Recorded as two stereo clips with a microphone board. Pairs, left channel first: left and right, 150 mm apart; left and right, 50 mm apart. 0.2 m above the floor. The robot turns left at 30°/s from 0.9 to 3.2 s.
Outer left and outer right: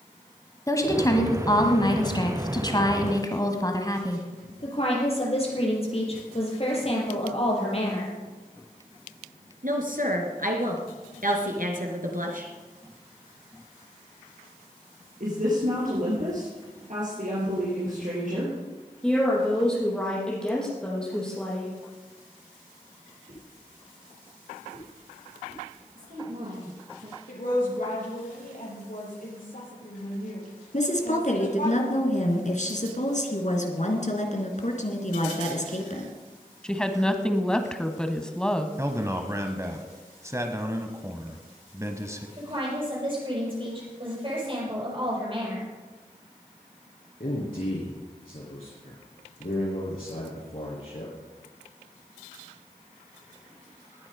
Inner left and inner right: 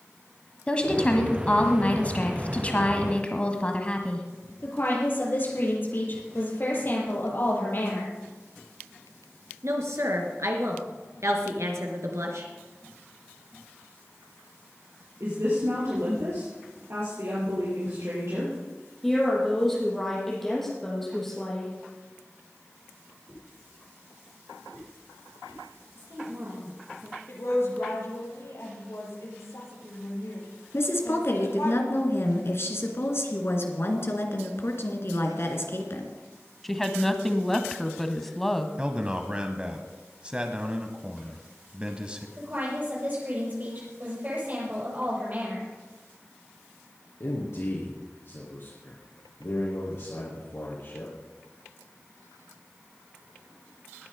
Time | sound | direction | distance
0.7 | a woman speaking | 20° left (ahead or behind) | 1.3 m
4.6 | a woman speaking | 40° left (ahead or behind) | 5 m
9.6 | a woman speaking | 70° right (ahead or behind) | 3 m
15.2 | a woman speaking | 60° right (ahead or behind) | 4.5 m
19.0 | a woman speaking | 5° left (ahead or behind) | 6 m
23.3 | a whoosh | 70° right (ahead or behind) | 8 m
25.9 | a woman speaking | 70° right (ahead or behind) | 7 m
27.3 | a woman speaking | 65° left (ahead or behind) | 6.5 m
30.7 | a woman speaking | 55° left (ahead or behind) | 2.5 m
36.6 | a woman speaking | 5° left (ahead or behind) | 1.1 m
38.8 | a man speaking | 20° right (ahead or behind) | 1.1 m
42.4 | a woman speaking | 35° right (ahead or behind) | 7 m
47.2 | a man speaking | 65° left (ahead or behind) | 3.5 m